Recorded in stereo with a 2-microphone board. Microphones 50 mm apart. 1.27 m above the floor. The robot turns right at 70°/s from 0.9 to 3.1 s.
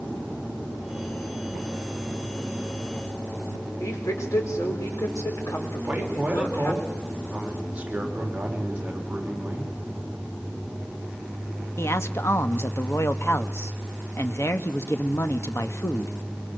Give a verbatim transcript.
We fixed it so he could sit comfortably. Wait, what? Oh, Scarecrow nodding his head approvingly. He asked alms at the royal palace, and there he was given money to buy food.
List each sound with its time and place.
3.8 s a woman speaking: 80° left, 4.5 m
5.9 s a man speaking: 30° right (ahead or behind), 4 m
11.8 s a man speaking: 55° left (ahead or behind), 1.3 m